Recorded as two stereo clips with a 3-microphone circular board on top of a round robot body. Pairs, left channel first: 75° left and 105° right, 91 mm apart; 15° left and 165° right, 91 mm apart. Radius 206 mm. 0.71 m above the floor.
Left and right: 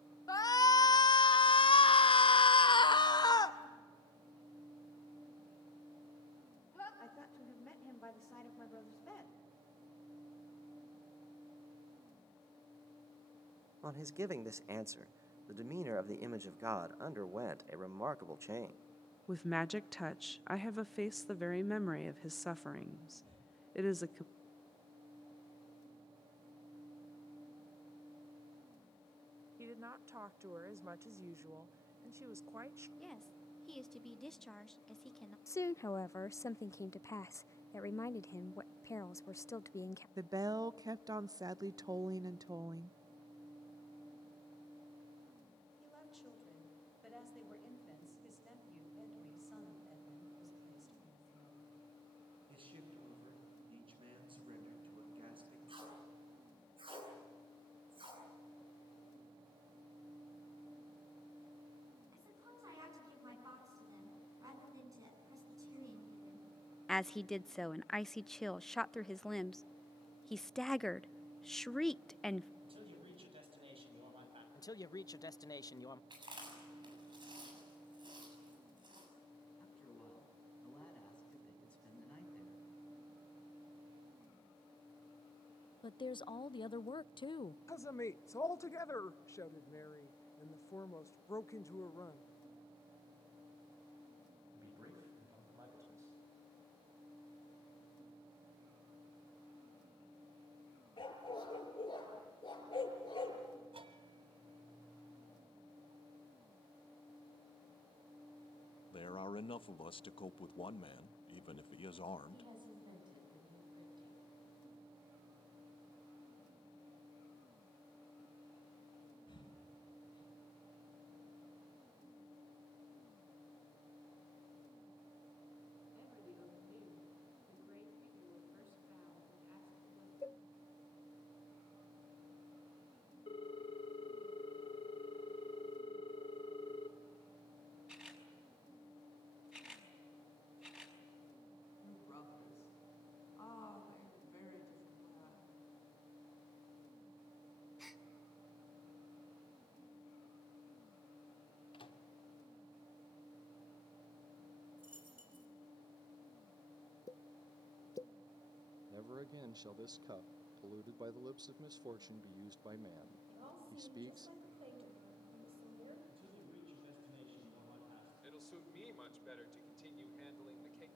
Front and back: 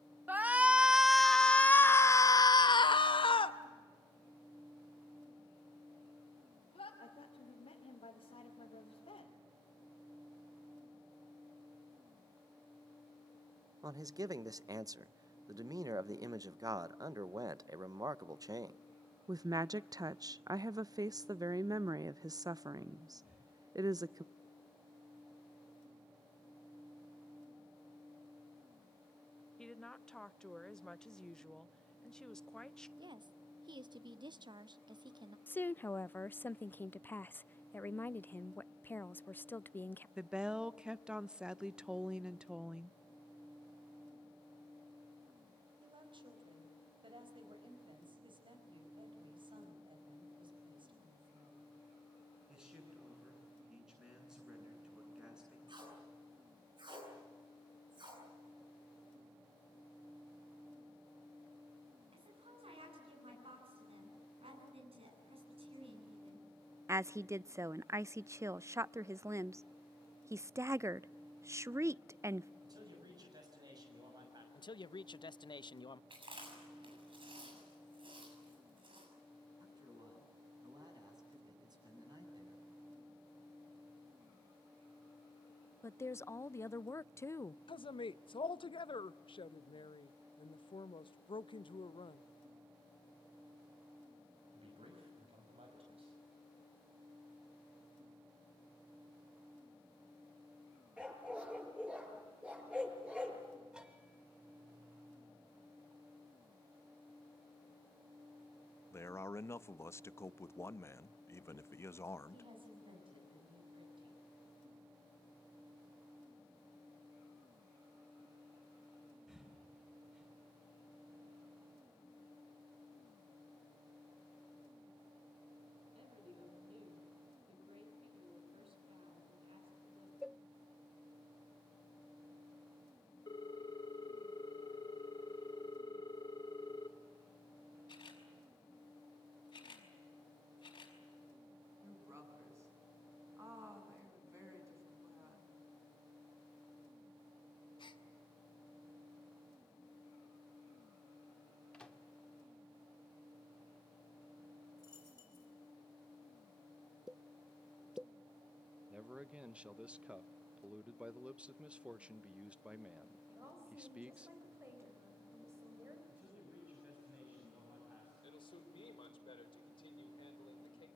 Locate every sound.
0.3 s a shout: 125° left, 1.3 m; by 6.9 s straight ahead, 2.5 m
7.0 s a woman speaking: 5° right, 2.5 m
13.8 s a man speaking: 145° right, 0.8 m
19.3 s a woman speaking: 165° left, 0.5 m
23.2 s breathing: 90° right, 2 m
29.6 s a woman speaking: 65° right, 0.9 m
33.0 s a woman speaking: 160° left, 1.3 m
35.5 s a woman speaking: 65° left, 0.5 m
40.2 s a woman speaking: 90° right, 0.7 m
45.8 s a woman speaking: 165° left, 4.5 m
52.5 s a man speaking: 85° right, 9 m
55.7 s tape being pulled: 130° right, 8 m
62.1 s a woman speaking: 160° right, 9.5 m
66.9 s a woman speaking: 160° left, 0.6 m
72.6 s a man speaking: 120° right, 7 m
74.5 s a man speaking: 35° left, 0.7 m
76.1 s chewing: 140° right, 7.5 m
79.6 s a man speaking: 155° left, 8.5 m
85.8 s a woman speaking: 70° left, 0.6 m
87.7 s a woman speaking: 20° left, 0.7 m
94.5 s a man speaking: 165° right, 5 m
101.0 s a dog barking: 115° left, 7.5 m
103.7 s a bell: 85° right, 1.3 m
108.9 s a man speaking: 75° left, 0.9 m
112.3 s a woman speaking: 140° right, 7 m
119.3 s breathing: 110° left, 9 m
126.0 s a woman speaking: 175° right, 9.5 m
130.2 s a cowbell: 105° left, 0.5 m
133.3 s a ringtone: 55° left, 1.8 m
137.9 s a camera shutter: 25° right, 5 m
141.8 s a woman speaking: 135° left, 7.5 m
147.8 s a gasp: 15° right, 1.8 m
151.7 s a microwave: 95° left, 2.5 m
154.8 s a dropped coin: 35° right, 6 m
157.1 s a pop: 115° left, 0.7 m
158.9 s a man speaking: 90° right, 0.8 m
163.3 s a woman speaking: 105° right, 5.5 m
166.1 s a man speaking: 90° right, 7 m
168.2 s a man speaking: 15° right, 3.5 m